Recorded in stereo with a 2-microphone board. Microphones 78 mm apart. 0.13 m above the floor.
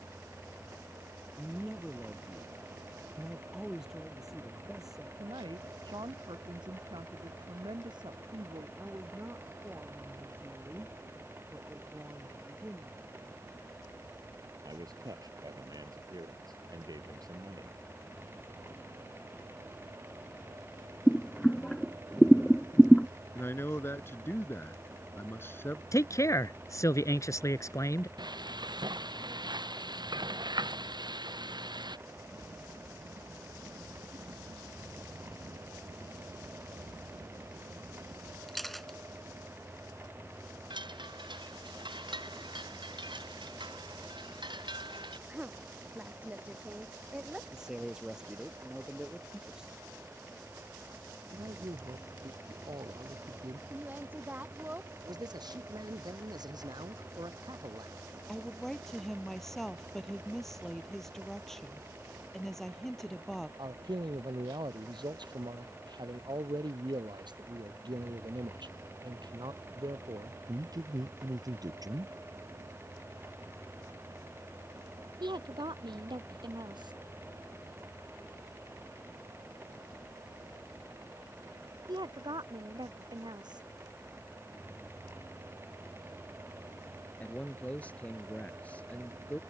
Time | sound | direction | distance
1.4 | a man speaking | 5° right (ahead or behind) | ?
5.2 | a woman speaking | 70° right (ahead or behind) | ?
8.8 | a woman speaking | 25° right (ahead or behind) | ?
14.6 | a man speaking | 60° right (ahead or behind) | ?
21.1 | boiling | 5° left (ahead or behind) | ?
23.4 | a man speaking | 30° left (ahead or behind) | ?
25.9 | a man speaking | 45° left (ahead or behind) | ?
28.2 | frying | 65° right (ahead or behind) | ?
32.1 | a crack | 70° right (ahead or behind) | ?
38.5 | a camera shutter | centre (ahead or behind) | ?
40.7 | a chime | 75° right (ahead or behind) | ?
45.3 | a woman speaking | 15° right (ahead or behind) | ?
47.5 | a man speaking | 10° right (ahead or behind) | ?
51.3 | a woman speaking | 70° right (ahead or behind) | ?
53.7 | a woman speaking | 25° right (ahead or behind) | ?
55.1 | a man speaking | 60° right (ahead or behind) | ?
58.3 | a woman speaking | 5° left (ahead or behind) | ?
63.6 | a man speaking | 70° right (ahead or behind) | ?
70.5 | a man speaking | 55° right (ahead or behind) | ?
75.2 | a woman speaking | 70° right (ahead or behind) | ?
81.9 | a woman speaking | 65° right (ahead or behind) | ?
87.2 | a man speaking | 20° left (ahead or behind) | ?